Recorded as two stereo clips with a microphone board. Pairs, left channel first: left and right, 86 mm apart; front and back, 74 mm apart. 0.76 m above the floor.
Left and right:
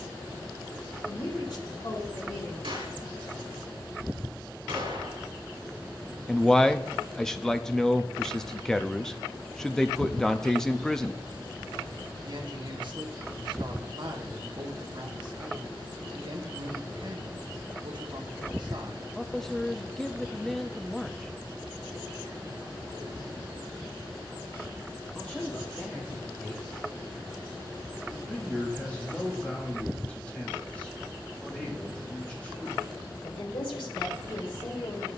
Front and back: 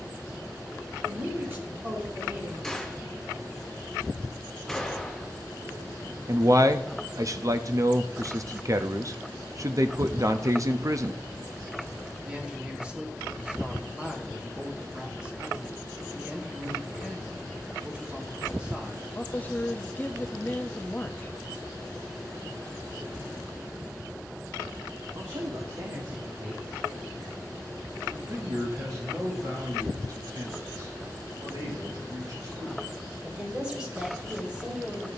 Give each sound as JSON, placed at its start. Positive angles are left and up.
{"t": 1.1, "sound": "a woman speaking", "azimuth_deg": 120, "distance_m": 4.0}
{"t": 2.6, "sound": "a gunshot", "azimuth_deg": -85, "distance_m": 3.0}
{"t": 6.3, "sound": "a man speaking", "azimuth_deg": 175, "distance_m": 0.6}
{"t": 12.2, "sound": "a man speaking", "azimuth_deg": -105, "distance_m": 1.5}
{"t": 19.1, "sound": "a man speaking", "azimuth_deg": 5, "distance_m": 0.6}
{"t": 25.1, "sound": "a man speaking", "azimuth_deg": 165, "distance_m": 1.4}
{"t": 28.1, "sound": "a man speaking", "azimuth_deg": 165, "distance_m": 2.5}
{"t": 33.2, "sound": "a woman speaking", "azimuth_deg": 105, "distance_m": 3.0}